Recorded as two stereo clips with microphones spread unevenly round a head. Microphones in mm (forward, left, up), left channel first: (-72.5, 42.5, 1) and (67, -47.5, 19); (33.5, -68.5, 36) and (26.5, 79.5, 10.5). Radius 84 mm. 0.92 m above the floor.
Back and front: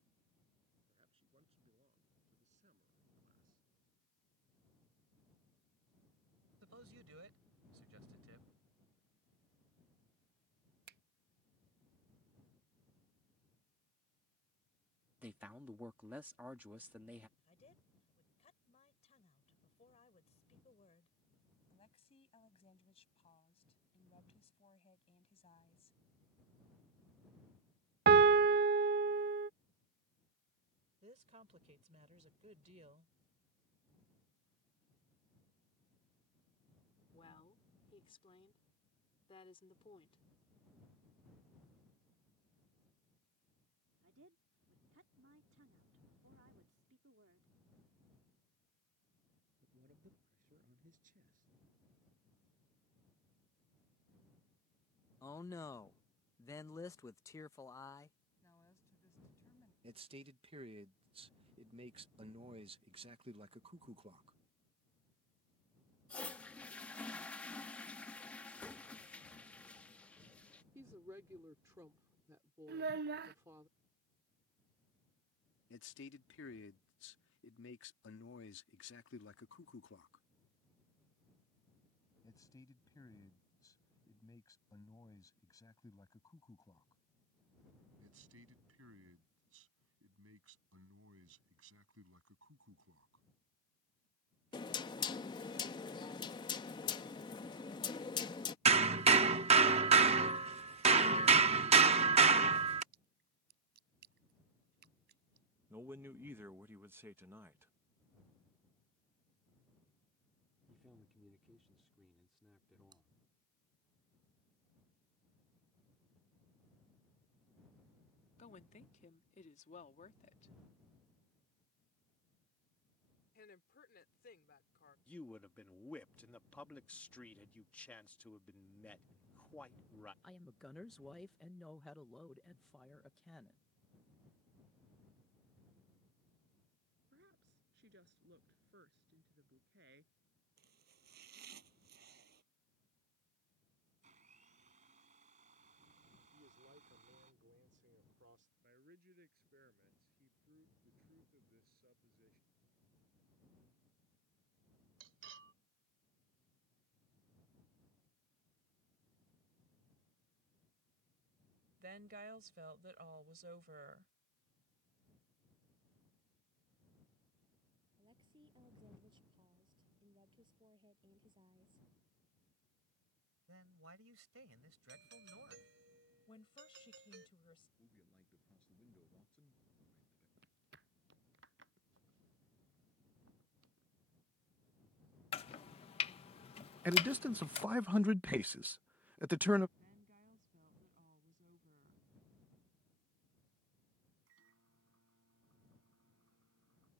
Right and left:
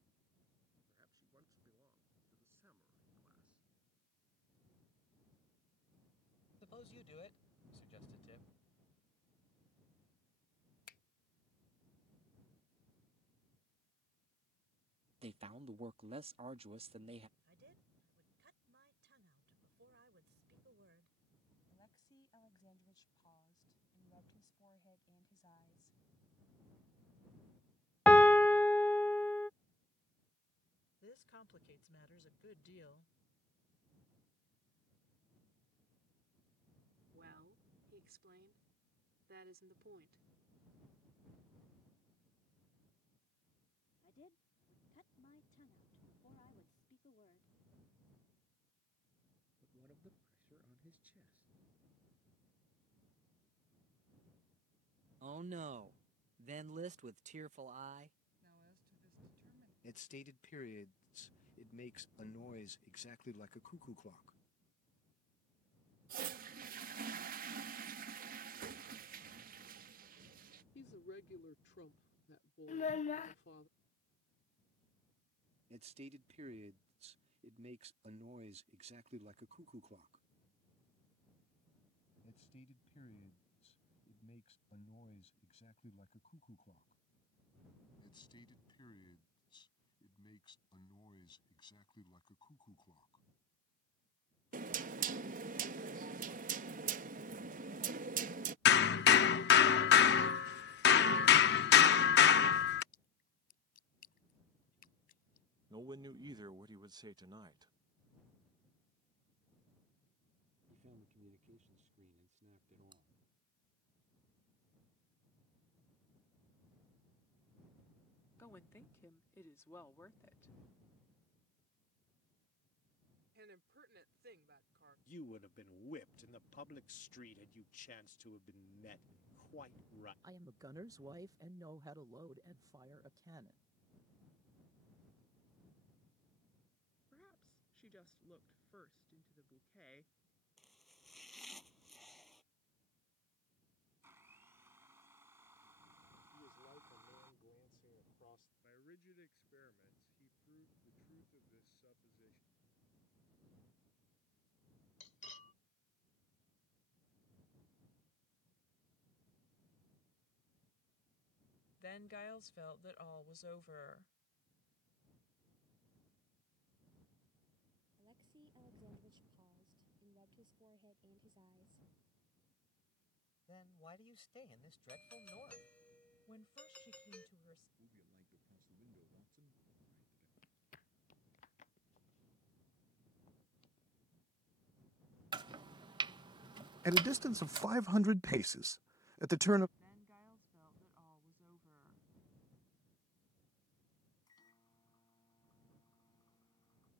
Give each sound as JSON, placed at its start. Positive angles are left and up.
{"t": 0.9, "sound": "a man speaking", "azimuth_deg": 30}
{"t": 6.6, "sound": "a man speaking", "azimuth_deg": -40}
{"t": 10.9, "sound": "a finger snap", "azimuth_deg": -65}
{"t": 15.2, "sound": "a man speaking", "azimuth_deg": 50}
{"t": 17.4, "sound": "a woman speaking", "azimuth_deg": 90}
{"t": 21.7, "sound": "a woman speaking", "azimuth_deg": -155}
{"t": 28.1, "sound": "a piano", "azimuth_deg": 0}
{"t": 31.0, "sound": "a woman speaking", "azimuth_deg": -85}
{"t": 37.1, "sound": "a woman speaking", "azimuth_deg": 85}
{"t": 44.0, "sound": "a woman speaking", "azimuth_deg": -45}
{"t": 49.6, "sound": "a man speaking", "azimuth_deg": 10}
{"t": 55.2, "sound": "a man speaking", "azimuth_deg": 80}
{"t": 58.4, "sound": "a woman speaking", "azimuth_deg": 70}
{"t": 59.8, "sound": "a man speaking", "azimuth_deg": -80}
{"t": 66.1, "sound": "a toilet flushing", "azimuth_deg": 65}
{"t": 70.8, "sound": "a woman speaking", "azimuth_deg": -105}
{"t": 72.7, "sound": "a child speaking", "azimuth_deg": -50}
{"t": 75.7, "sound": "a man speaking", "azimuth_deg": 145}
{"t": 82.2, "sound": "a man speaking", "azimuth_deg": -140}
{"t": 88.0, "sound": "a man speaking", "azimuth_deg": -30}
{"t": 94.5, "sound": "knocking", "azimuth_deg": 90}
{"t": 98.7, "sound": "hammering", "azimuth_deg": -85}
{"t": 102.9, "sound": "a splash", "azimuth_deg": -60}
{"t": 105.7, "sound": "a man speaking", "azimuth_deg": 45}
{"t": 110.7, "sound": "a man speaking", "azimuth_deg": 55}
{"t": 112.9, "sound": "chewing", "azimuth_deg": 35}
{"t": 118.4, "sound": "a woman speaking", "azimuth_deg": -165}
{"t": 123.3, "sound": "a woman speaking", "azimuth_deg": 115}
{"t": 125.1, "sound": "a man speaking", "azimuth_deg": -130}
{"t": 130.2, "sound": "a woman speaking", "azimuth_deg": 70}
{"t": 137.1, "sound": "a woman speaking", "azimuth_deg": -5}
{"t": 140.6, "sound": "chopping", "azimuth_deg": 0}
{"t": 144.0, "sound": "a blender", "azimuth_deg": 20}
{"t": 146.3, "sound": "a man speaking", "azimuth_deg": -55}
{"t": 148.6, "sound": "a man speaking", "azimuth_deg": -70}
{"t": 155.0, "sound": "cutlery clinking", "azimuth_deg": -45}
{"t": 161.8, "sound": "a woman speaking", "azimuth_deg": -70}
{"t": 168.0, "sound": "a woman speaking", "azimuth_deg": 30}
{"t": 173.5, "sound": "a man speaking", "azimuth_deg": -35}
{"t": 174.9, "sound": "a doorbell", "azimuth_deg": -5}
{"t": 176.3, "sound": "a woman speaking", "azimuth_deg": -150}
{"t": 177.8, "sound": "a man speaking", "azimuth_deg": 65}
{"t": 180.4, "sound": "footsteps", "azimuth_deg": -60}
{"t": 185.3, "sound": "chopping", "azimuth_deg": 120}
{"t": 186.8, "sound": "a man speaking", "azimuth_deg": 50}
{"t": 189.8, "sound": "a woman speaking", "azimuth_deg": 15}
{"t": 194.3, "sound": "a microwave", "azimuth_deg": -25}